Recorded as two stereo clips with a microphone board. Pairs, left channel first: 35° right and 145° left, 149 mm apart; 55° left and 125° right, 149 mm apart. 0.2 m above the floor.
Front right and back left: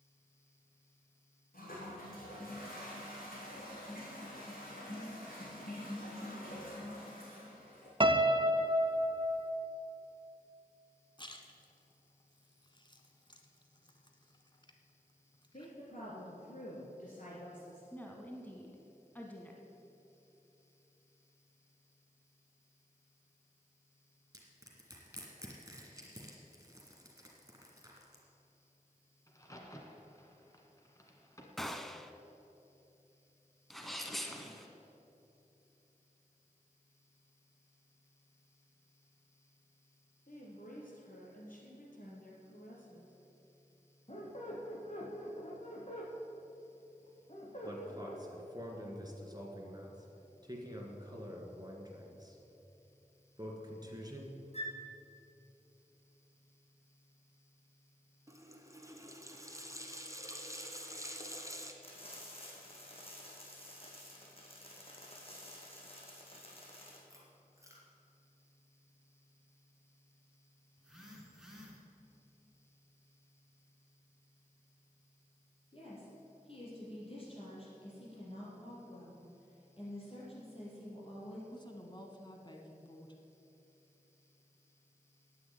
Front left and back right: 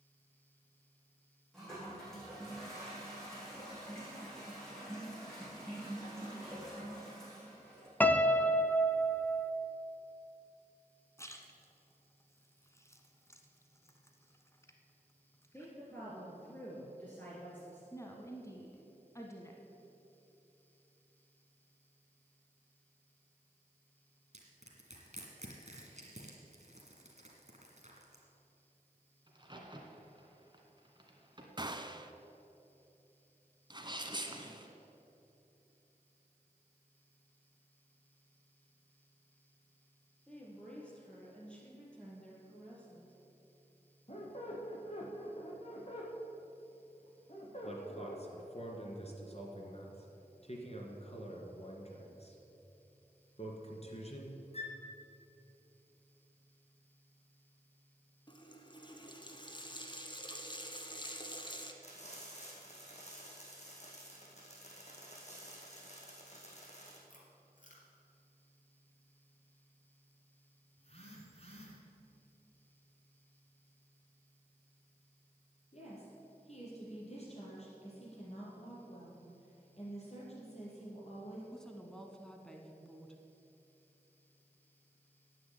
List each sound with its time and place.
1.5 s a toilet flushing: 30° right, 4.5 m
8.0 s a piano: 125° left, 0.5 m
11.2 s a splash: straight ahead, 0.9 m
15.5 s a woman speaking: 20° right, 2.5 m
17.9 s a woman speaking: 25° left, 1.0 m
24.3 s crushing: 150° right, 2.5 m
29.3 s a crack: 90° right, 1.6 m
31.6 s a gunshot: 120° right, 0.6 m
33.7 s a sneeze: 120° right, 1.3 m
40.3 s a woman speaking: 25° right, 3.5 m
44.1 s a squeak: 10° left, 3 m
47.6 s a man speaking: 90° left, 2 m
54.5 s a flute: 10° left, 1.3 m
58.3 s a running tap: 90° left, 1.2 m
61.8 s frying: 15° left, 2.5 m
67.1 s chewing: 80° left, 2.5 m
70.8 s a phone buzzing: 60° left, 2.0 m
75.7 s a woman speaking: 15° left, 4.5 m
81.5 s a woman speaking: 25° right, 1.2 m